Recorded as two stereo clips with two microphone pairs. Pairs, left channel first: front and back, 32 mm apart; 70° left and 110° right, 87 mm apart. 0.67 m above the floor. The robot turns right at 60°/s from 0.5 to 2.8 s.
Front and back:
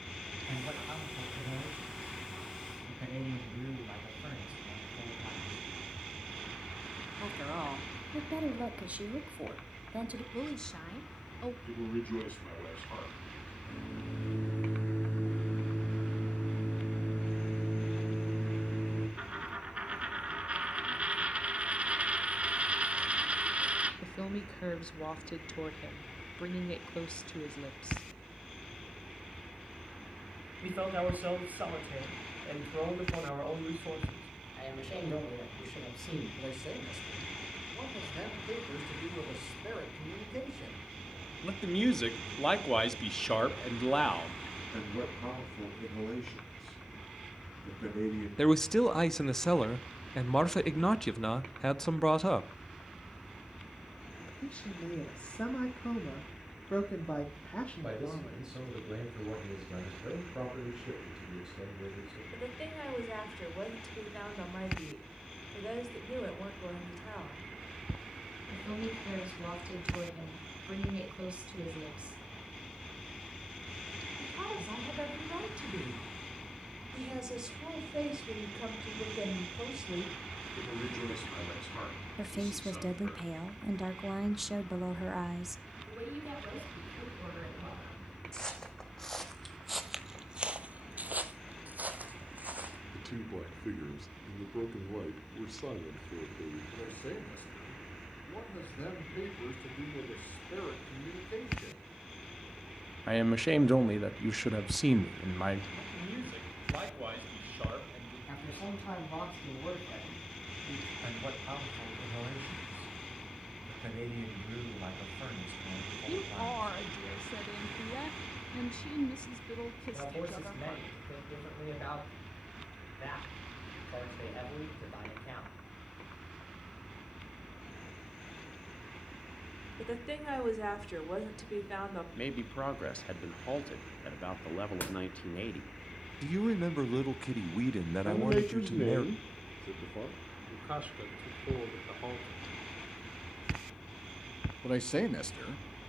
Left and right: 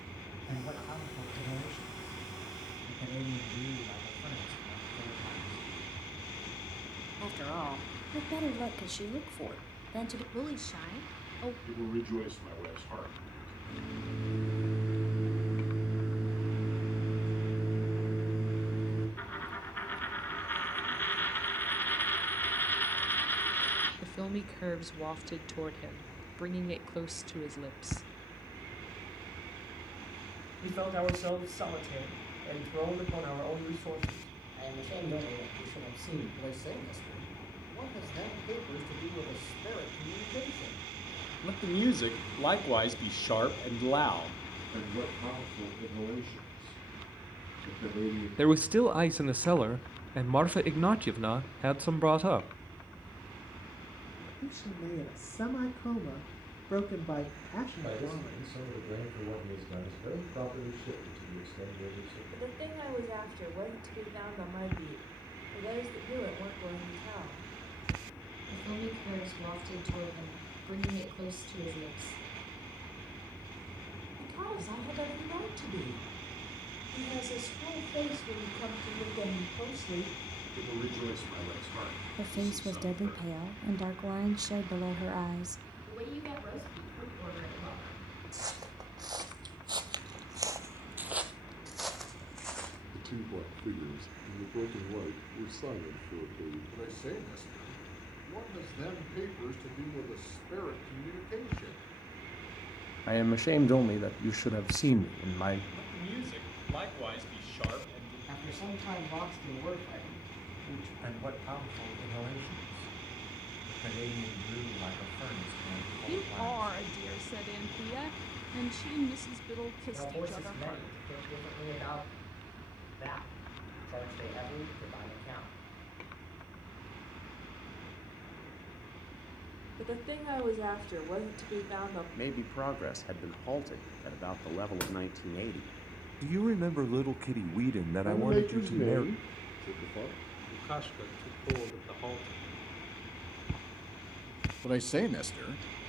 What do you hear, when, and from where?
0.5 s a man speaking: 90° left, 4 m; by 5.7 s 130° right, 4 m
7.2 s a woman speaking: 160° left, 1.3 m
10.3 s a woman speaking: 5° left, 1.0 m
11.6 s a man speaking: 35° right, 6 m
13.7 s a microwave: 25° right, 5.5 m
19.2 s a dropped coin: 135° left, 1.4 m
24.0 s a woman speaking: 25° right, 0.7 m
30.6 s a man speaking: 155° right, 3 m
34.6 s a man speaking: 75° right, 3.5 m
36.4 s a man speaking: 110° left, 3 m
41.4 s a man speaking: 75° left, 0.9 m
44.7 s a man speaking: 80° right, 8.5 m
48.4 s a man speaking: 70° right, 0.5 m
54.2 s a woman speaking: 25° left, 1.3 m
57.8 s a man speaking: 110° right, 3 m
62.3 s a woman speaking: 80° right, 2.5 m
68.5 s a woman speaking: 125° right, 5.5 m
74.2 s a woman speaking: 135° right, 2 m
76.9 s a woman speaking: 115° left, 2.5 m
80.5 s a man speaking: 65° right, 7.5 m
82.2 s a woman speaking: 105° right, 0.8 m
85.9 s a woman speaking: straight behind, 5.5 m
88.3 s footsteps: 65° right, 2 m; by 92.8 s 150° left, 2.5 m
92.9 s a man speaking: 95° right, 1.4 m
96.7 s a man speaking: 5° right, 2.5 m
103.1 s a man speaking: 100° left, 0.7 m
105.7 s a man speaking: 165° left, 3.5 m
108.3 s a man speaking: 25° right, 5.5 m
111.0 s a man speaking: 175° right, 3 m
116.1 s a woman speaking: 15° right, 0.5 m
119.9 s a man speaking: 5° left, 3.5 m
129.8 s a woman speaking: 85° right, 1.9 m
132.2 s a man speaking: 35° left, 0.6 m
134.8 s a door slam: 5° right, 1.9 m
136.2 s a man speaking: 95° right, 0.5 m
138.1 s a man speaking: 40° left, 1.2 m
140.5 s a man speaking: 150° left, 1.5 m
144.6 s a man speaking: 10° right, 0.5 m